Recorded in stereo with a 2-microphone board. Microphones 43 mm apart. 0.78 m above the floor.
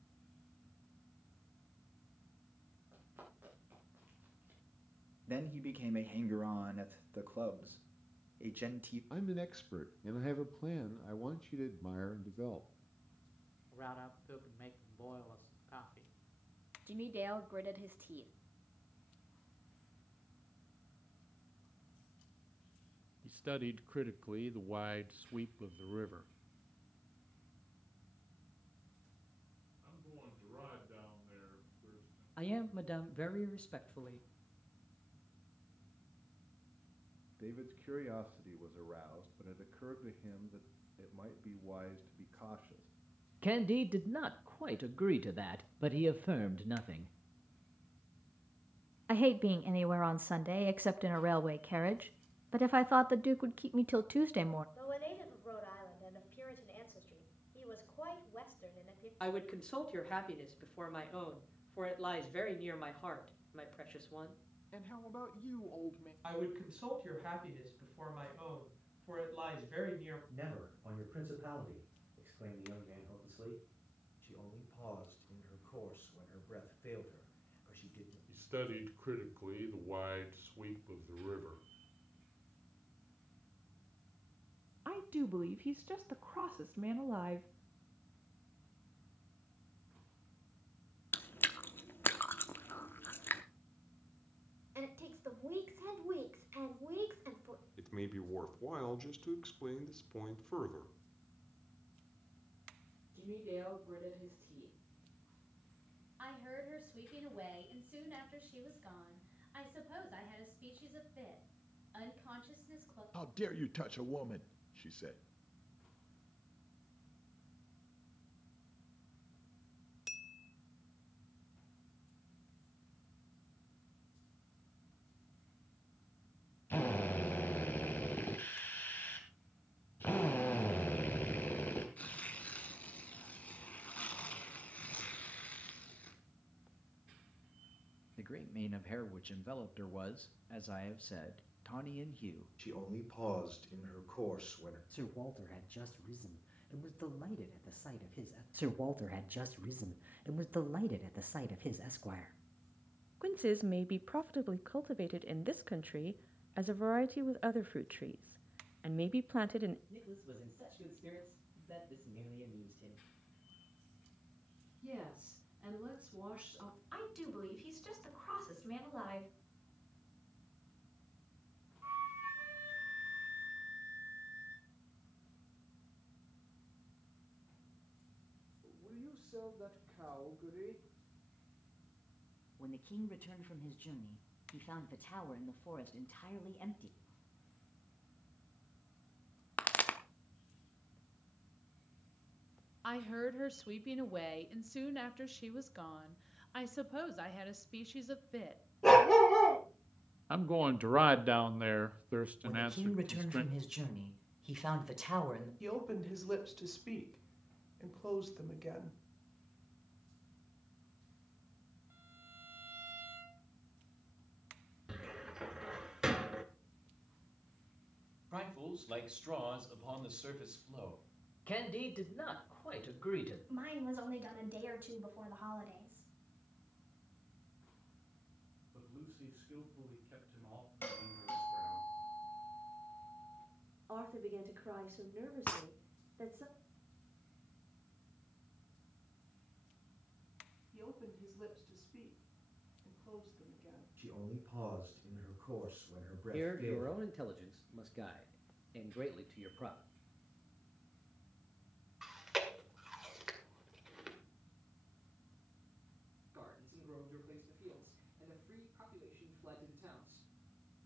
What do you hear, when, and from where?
2.9 s running footsteps: 55° right (ahead or behind), 9 m; by 4.6 s 60° right (ahead or behind), 7.5 m
5.3 s a man speaking: 50° right (ahead or behind), 1.4 m
9.1 s a man speaking: 10° left (ahead or behind), 0.7 m
13.7 s a man speaking: 50° left (ahead or behind), 2 m
16.9 s a woman speaking: 55° right (ahead or behind), 1.1 m
23.2 s a man speaking: 35° right (ahead or behind), 0.5 m
29.8 s a man speaking: 70° right (ahead or behind), 9.5 m
32.4 s a man speaking: 30° left (ahead or behind), 1.1 m
37.4 s a man speaking: 45° right (ahead or behind), 1.2 m
43.4 s a man speaking: 40° right (ahead or behind), 0.6 m
49.1 s a woman speaking: 45° right (ahead or behind), 0.7 m
54.8 s a woman speaking: 55° left (ahead or behind), 3.5 m
59.2 s a woman speaking: 25° left (ahead or behind), 2.5 m
64.7 s a woman speaking: 40° left (ahead or behind), 1.4 m
66.2 s a woman speaking: 25° right (ahead or behind), 5 m
70.3 s a man speaking: 55° right (ahead or behind), 4.5 m
74.2 s a man speaking: 60° left (ahead or behind), 3.5 m
78.3 s a man speaking: 65° right (ahead or behind), 2.5 m
84.8 s a woman speaking: 45° right (ahead or behind), 0.8 m
91.1 s chewing: 60° left (ahead or behind), 0.8 m
94.8 s a woman speaking: 75° right (ahead or behind), 3 m
97.8 s a man speaking: 15° left (ahead or behind), 2 m
103.1 s a woman speaking: 70° right (ahead or behind), 9 m
106.2 s a woman speaking: 40° right (ahead or behind), 5.5 m
113.1 s a man speaking: 25° left (ahead or behind), 0.6 m
120.1 s a bell: 10° right (ahead or behind), 0.8 m
126.7 s a drill: 55° left (ahead or behind), 2.5 m
132.0 s tearing paper: 40° left (ahead or behind), 1.5 m
138.2 s a man speaking: 35° left (ahead or behind), 1.2 m
142.6 s a man speaking: 20° left (ahead or behind), 3.5 m
144.9 s a man speaking: 40° left (ahead or behind), 1.5 m
148.5 s a man speaking: 45° right (ahead or behind), 1.1 m
153.2 s a woman speaking: 40° right (ahead or behind), 0.5 m
159.9 s a man speaking: 65° right (ahead or behind), 9.5 m
164.8 s a woman speaking: 35° right (ahead or behind), 6.5 m
166.9 s a woman speaking: 5° right (ahead or behind), 7.5 m
171.8 s a flute: 85° right, 7 m
178.6 s a man speaking: 40° right (ahead or behind), 2.5 m
182.6 s a man speaking: 45° left (ahead or behind), 1.5 m
189.6 s a pop: 40° left (ahead or behind), 0.9 m
192.8 s a woman speaking: centre (ahead or behind), 1.1 m
198.8 s a dog barking: 5° left (ahead or behind), 7 m
200.3 s a man speaking: 35° right (ahead or behind), 0.8 m
202.4 s a man speaking: 10° right (ahead or behind), 3 m
205.6 s a woman speaking: 5° right (ahead or behind), 3 m
211.9 s a violin: 70° right (ahead or behind), 1.9 m
214.9 s a cupboard door: 15° right (ahead or behind), 1.2 m
218.3 s a man speaking: 25° right (ahead or behind), 3.5 m
221.5 s a man speaking: 35° left (ahead or behind), 3.5 m
223.5 s a woman speaking: 50° right (ahead or behind), 5 m
228.7 s a man speaking: 60° right (ahead or behind), 5.5 m
230.8 s a doorbell: 55° left (ahead or behind), 5 m
233.9 s a woman speaking: 65° right (ahead or behind), 2.5 m
235.5 s breaking glass: 40° left (ahead or behind), 3.5 m
240.7 s a woman speaking: 5° right (ahead or behind), 6.5 m
244.0 s a man speaking: 60° right (ahead or behind), 7 m
246.3 s a man speaking: 5° right (ahead or behind), 1.3 m
252.0 s chewing: 10° right (ahead or behind), 2 m
256.3 s a man speaking: 65° right (ahead or behind), 7.5 m